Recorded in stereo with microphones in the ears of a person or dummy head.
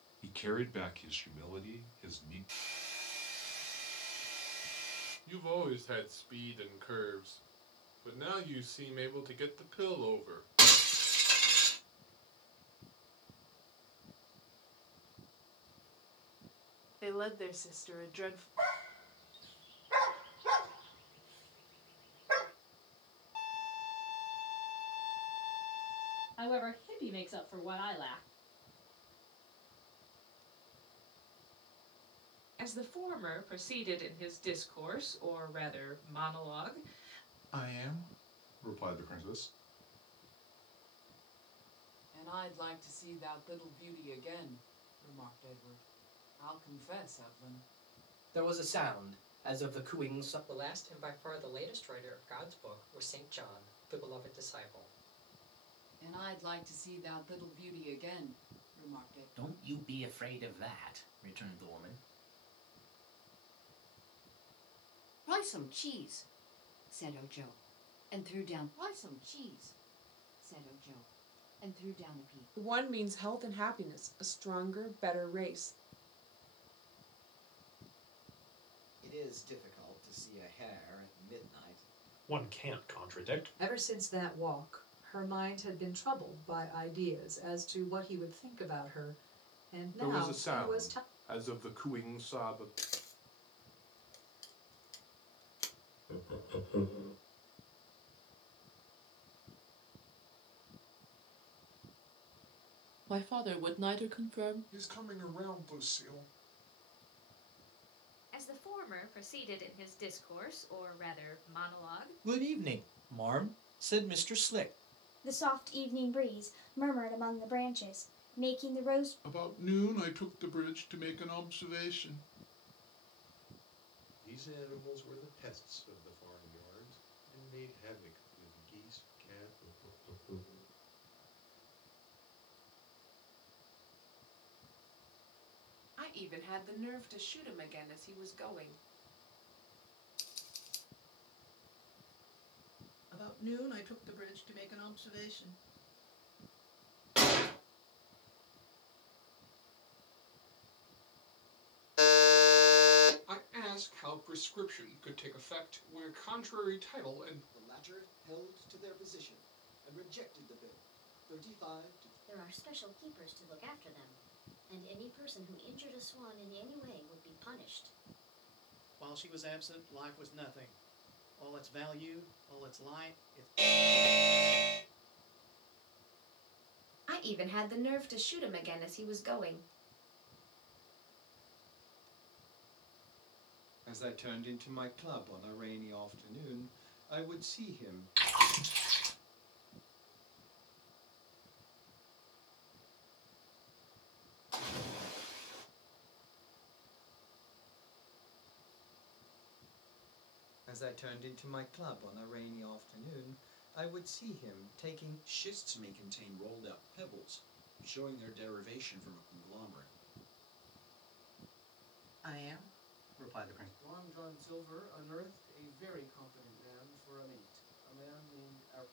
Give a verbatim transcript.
He carried back his humility, his need. You've always had speed and curves, but now you seem able to get the pill over. They led their sister a dreadful... However, Hippie makes up for what I lack. As the former proceeded in his discourse, or rather monologue... I am, replied the princess. And I'd like to see that little beauty again, remarked Edward. I'll confess, Evelyn. There was a sound, as of the cooings of the last and by far the latest writer of God's book was Saint John, the beloved disciple. And I'd like to see that little beauty again, remarked Edward. Don't you be afraid of that, returned the woman. Try some cheese, said Ojo, and threw down. Try some cheese, said Ojo, and threw down the pea. One means health and happiness, a stronger, better race. It is difficult to see a hare at midnight. One can't contradict. Ever since that walk, her mind had been troubled by ideas as to what he would think about her, and now there was a sound, was t as of the cooing sob of... My father would neither confirm... He's coming around, Lucille. As the former proceeded in his discourse, or rather monologue... Good evening, marm, said Mister Slick. The soft evening breeze murmured among the branches, making the rose... About noon I took the bridge to make an observation. These animals were the pests of the farmyards, and made havoc with geese, cat, I even had the nerve to shoot him again as he was going. About noon I took the bridge to make an observation. I asked how prescription could take effect when a contrary title and... The latter held to their position and rejected the bill. thirty-five to... There are special keepers to look after them, and any person who injured a swan in any way would be punished. While she was absent, life was nothing. All its value, all its light, its... I even had the nerve to shoot him again as he was going. As I turned into my club on a rainy afternoon, I would see him. As I turned into my club on a rainy afternoon, I would see him taking... Schists may contain rolled-up pebbles, showing their derivation from a conglomerate. I am, replied the prince. Long John Silver unearthed a very competent man for a mate, a man named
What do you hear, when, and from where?
0.2 s a man speaking: 15° left (ahead or behind), 0.6 m; by 2.4 s 10° right (ahead or behind), 1.5 m
2.5 s a hair dryer: 35° right (ahead or behind), 1.5 m
5.3 s a man speaking: 75° right (ahead or behind), 0.8 m
10.6 s breaking glass: 25° right (ahead or behind), 1.8 m
17.0 s a woman speaking: centre (ahead or behind), 0.5 m
18.6 s a dog barking: 25° right (ahead or behind), 1.9 m
23.4 s a violin: 55° left (ahead or behind), 0.8 m
26.4 s a woman speaking: 10° left (ahead or behind), 0.8 m
32.6 s a woman speaking: 35° right (ahead or behind), 1.7 m
37.5 s a man speaking: 25° left (ahead or behind), 0.8 m
42.1 s a woman speaking: 15° left (ahead or behind), 1.2 m
48.3 s a man speaking: 55° right (ahead or behind), 1.5 m
50.5 s a man speaking: 20° right (ahead or behind), 1.7 m
56.0 s a woman speaking: 60° right (ahead or behind), 1.7 m
59.4 s a man speaking: 50° right (ahead or behind), 0.9 m
65.3 s a woman speaking: 45° left (ahead or behind), 0.6 m
68.8 s a woman speaking: 20° right (ahead or behind), 0.6 m
72.6 s a woman speaking: 25° right (ahead or behind), 0.6 m
79.0 s a man speaking: 65° right (ahead or behind), 1.5 m
82.3 s a man speaking: 10° left (ahead or behind), 1.2 m
83.6 s a woman speaking: 75° right (ahead or behind), 1.7 m
90.0 s a man speaking: 5° left (ahead or behind), 0.6 m
92.8 s a camera shutter: 20° left (ahead or behind), 0.6 m
96.1 s laughter: 75° left (ahead or behind), 0.8 m
103.1 s a woman speaking: 45° right (ahead or behind), 0.6 m
104.7 s a woman speaking: 15° right (ahead or behind), 1.8 m
108.3 s a woman speaking: 55° left (ahead or behind), 0.6 m
112.2 s a man speaking: 50° right (ahead or behind), 0.7 m
115.2 s a woman speaking: 20° left (ahead or behind), 0.8 m
119.2 s a man speaking: 50° left (ahead or behind), 0.7 m
124.2 s a man speaking: 50° left (ahead or behind), 1.0 m
129.6 s laughter: 35° left (ahead or behind), 0.9 m
136.0 s a woman speaking: 55° right (ahead or behind), 1.3 m
140.2 s scissors: 45° left (ahead or behind), 0.6 m
143.1 s a man speaking: 70° left (ahead or behind), 1.0 m
147.2 s a gunshot: 5° right (ahead or behind), 0.5 m
152.0 s a buzzer: 70° left (ahead or behind), 0.6 m
153.3 s a man speaking: 5° left (ahead or behind), 1.3 m
157.5 s a man speaking: 30° right (ahead or behind), 1.5 m
162.3 s a woman speaking: 15° right (ahead or behind), 1.6 m
169.0 s a man speaking: centre (ahead or behind), 0.7 m
173.6 s a buzzer: 45° right (ahead or behind), 1.3 m
177.1 s a woman speaking: 65° right (ahead or behind), 1.7 m
183.9 s a man speaking: 60° right (ahead or behind), 1.1 m
188.2 s chewing: 50° right (ahead or behind), 2.0 m
194.5 s a splash: 25° left (ahead or behind), 1.4 m
200.7 s a man speaking: 75° left (ahead or behind), 0.6 m
205.3 s a man speaking: 70° right (ahead or behind), 1.0 m
212.2 s a man speaking: 15° right (ahead or behind), 2 m
213.8 s a man speaking: 70° right (ahead or behind), 1.7 m